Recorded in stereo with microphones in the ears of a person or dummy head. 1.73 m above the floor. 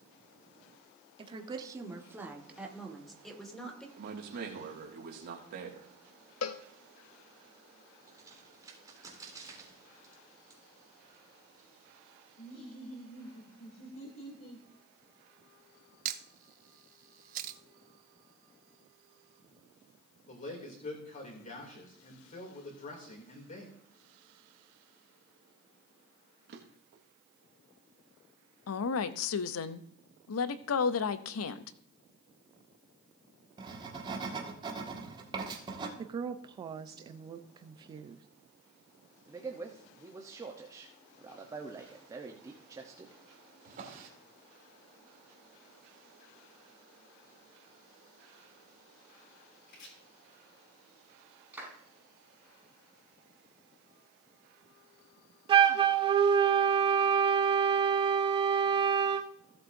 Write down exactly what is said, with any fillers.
If her good humor flagged at moments, it was not be- My dismay, however, it was not there. The leg is good cut in gashes and filled with a dressing and baked. All right, Susan. Let it go that I can't. The girl paused and looked confused. To begin with, he was shortish, rather bow-legged, very deep-chested.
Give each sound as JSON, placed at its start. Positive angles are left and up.
{"t": 1.2, "sound": "a woman speaking", "side_deg": -30, "distance_m": 1.1}
{"t": 4.0, "sound": "a man speaking", "side_deg": -55, "distance_m": 2.0}
{"t": 6.4, "sound": "a cowbell", "side_deg": 85, "distance_m": 0.6}
{"t": 8.1, "sound": "a crack", "side_deg": -20, "distance_m": 3.0}
{"t": 12.4, "sound": "laughter", "side_deg": 50, "distance_m": 2.5}
{"t": 16.1, "sound": "a camera shutter", "side_deg": -45, "distance_m": 0.6}
{"t": 20.3, "sound": "a man speaking", "side_deg": 45, "distance_m": 3.0}
{"t": 26.5, "sound": "a drawer", "side_deg": -60, "distance_m": 1.6}
{"t": 28.7, "sound": "a woman speaking", "side_deg": 80, "distance_m": 0.6}
{"t": 33.6, "sound": "writing", "side_deg": -25, "distance_m": 1.9}
{"t": 36.0, "sound": "a woman speaking", "side_deg": -25, "distance_m": 0.5}
{"t": 39.3, "sound": "a man speaking", "side_deg": -20, "distance_m": 0.9}
{"t": 43.6, "sound": "a drawer", "side_deg": -45, "distance_m": 2.5}
{"t": 49.7, "sound": "chopping", "side_deg": 65, "distance_m": 3.5}
{"t": 51.5, "sound": "a clap", "side_deg": -10, "distance_m": 6.5}
{"t": 55.5, "sound": "a flute", "side_deg": -25, "distance_m": 0.6}